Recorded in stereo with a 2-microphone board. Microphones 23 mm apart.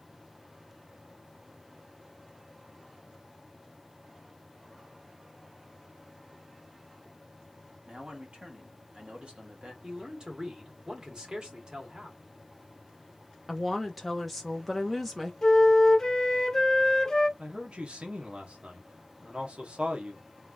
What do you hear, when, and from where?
7.8 s a man speaking: 55° right (ahead or behind), 2 m
9.8 s a man speaking: 40° right (ahead or behind), 2 m
13.5 s a woman speaking: 5° right (ahead or behind), 0.8 m
15.4 s a flute: 25° left (ahead or behind), 1.0 m
17.4 s a man speaking: 55° right (ahead or behind), 1.3 m